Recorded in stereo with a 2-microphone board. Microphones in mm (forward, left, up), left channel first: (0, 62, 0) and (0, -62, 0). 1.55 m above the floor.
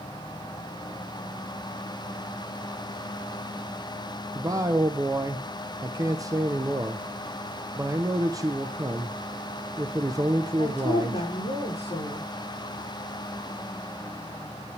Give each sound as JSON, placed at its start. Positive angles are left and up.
{"t": 4.3, "sound": "a man speaking", "side_deg": -30, "distance_m": 0.7}
{"t": 10.6, "sound": "a woman speaking", "side_deg": 60, "distance_m": 5.5}